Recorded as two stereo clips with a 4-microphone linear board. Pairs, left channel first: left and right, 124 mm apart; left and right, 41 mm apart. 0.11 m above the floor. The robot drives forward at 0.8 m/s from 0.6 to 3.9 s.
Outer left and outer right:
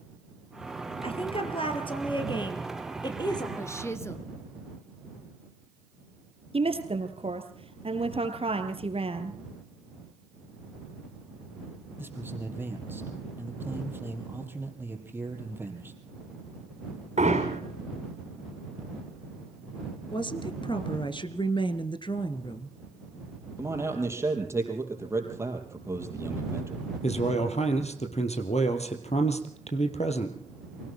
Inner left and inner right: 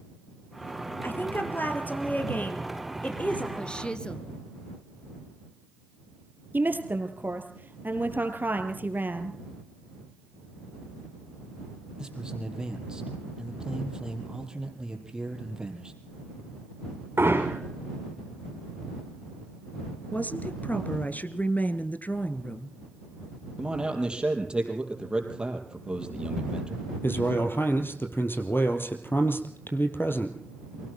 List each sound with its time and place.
1.0 s a woman speaking: 50° left (ahead or behind), 3 m; by 3.5 s 35° left (ahead or behind), 4 m
3.6 s a woman speaking: 25° left (ahead or behind), 1.3 m; by 4.3 s 20° left (ahead or behind), 1.5 m
6.5 s a woman speaking: 50° right (ahead or behind), 2 m
12.0 s a man speaking: 15° right (ahead or behind), 3.5 m
17.2 s hammering: 65° right (ahead or behind), 5.5 m
20.1 s a woman speaking: 40° left (ahead or behind), 1.6 m
23.6 s a man speaking: 20° right (ahead or behind), 4 m
27.0 s a man speaking: 60° left (ahead or behind), 3 m